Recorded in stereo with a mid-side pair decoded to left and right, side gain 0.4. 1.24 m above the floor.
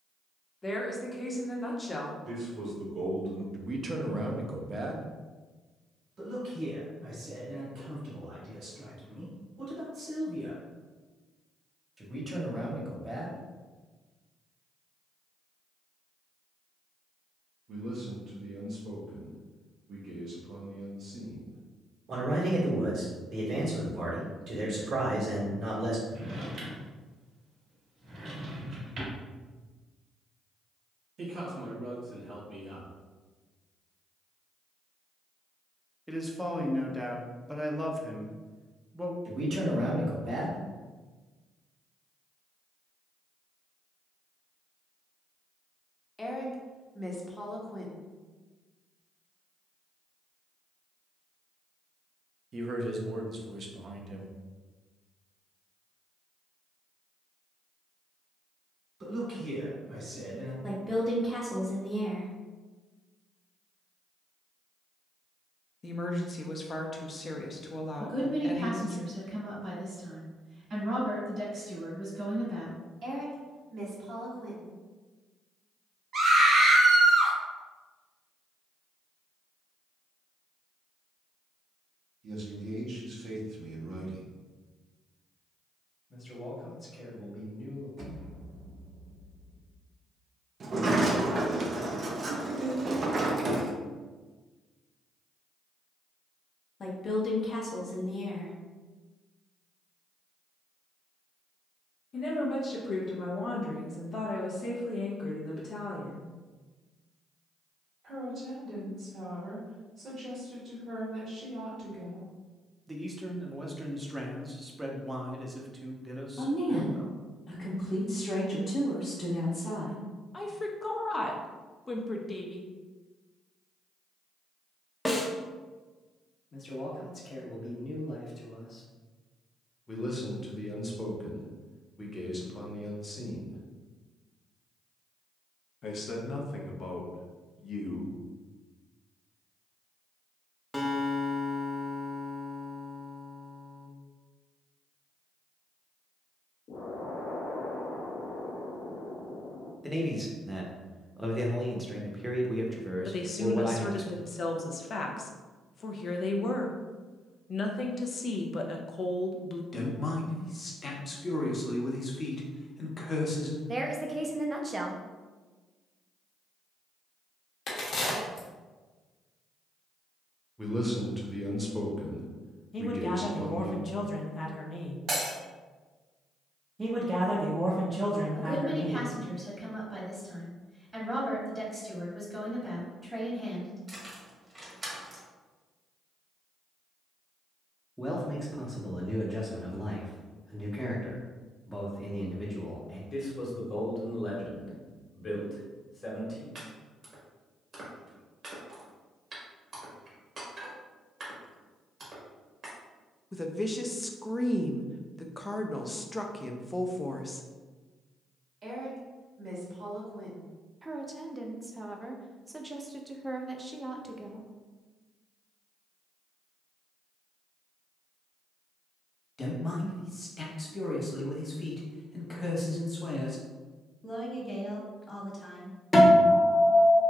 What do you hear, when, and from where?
0.6 s a woman speaking: 25° left, 0.8 m
2.2 s a man speaking: 65° right, 1.4 m
3.5 s a man speaking: 45° right, 0.6 m
6.2 s a man speaking: 70° right, 1.7 m
12.0 s a man speaking: 25° right, 1.1 m
17.7 s a man speaking: 65° right, 0.7 m
22.1 s a man speaking: 65° right, 1.5 m
26.1 s a drawer: 65° right, 1.7 m
31.2 s a man speaking: 65° right, 1.2 m
36.1 s a man speaking: straight ahead, 0.6 m
39.2 s a man speaking: 65° right, 1.1 m
46.2 s a woman speaking: 15° left, 0.8 m
52.5 s a man speaking: 50° right, 0.6 m
59.0 s a man speaking: 55° right, 1.8 m
60.6 s a woman speaking: 5° left, 0.8 m
65.8 s a woman speaking: 45° left, 0.7 m
68.0 s a woman speaking: 60° right, 1.8 m
73.0 s a woman speaking: 70° right, 1.3 m
76.1 s a scream: 60° right, 1.9 m
82.2 s a man speaking: 65° right, 1.0 m
86.1 s a man speaking: 30° left, 1.2 m
88.0 s an explosion: 60° right, 1.0 m
90.6 s a sliding door: 50° right, 0.5 m
96.8 s a woman speaking: 50° left, 0.9 m
102.1 s a woman speaking: 65° left, 0.7 m
108.0 s a woman speaking: 55° right, 1.3 m
112.9 s a man speaking: 20° right, 0.7 m
116.4 s a woman speaking: 45° left, 1.1 m
120.3 s a woman speaking: 25° left, 0.5 m
125.0 s a snare drum: 15° left, 0.7 m
126.5 s a man speaking: 50° left, 1.0 m
129.9 s a man speaking: 20° left, 1.0 m
135.8 s a man speaking: 55° left, 0.7 m
140.7 s a guitar: 10° left, 0.7 m
146.7 s an explosion: 65° left, 0.9 m
149.8 s a man speaking: 5° right, 0.9 m
153.1 s a woman speaking: 55° left, 0.5 m
159.7 s a man speaking: 40° left, 0.9 m
163.7 s a woman speaking: 30° right, 0.6 m
167.7 s a crack: 65° left, 1.1 m
170.6 s a man speaking: 5° left, 0.9 m
172.7 s a man speaking: 50° left, 0.6 m
175.1 s breaking glass: 70° right, 1.7 m
176.8 s a man speaking: 25° right, 0.7 m
178.3 s a woman speaking: 15° right, 1.1 m
183.9 s keys jangling: 35° right, 1.2 m
188.0 s a man speaking: straight ahead, 0.7 m
193.1 s a man speaking: 45° left, 1.4 m
196.6 s chopping: 50° right, 1.3 m
203.3 s a woman speaking: 15° left, 0.5 m
208.6 s a woman speaking: 55° right, 1.4 m
210.8 s a woman speaking: 20° right, 0.6 m
219.4 s a man speaking: 30° left, 1.2 m
224.0 s a woman speaking: 25° left, 1.2 m
225.9 s a guitar: 25° left, 0.9 m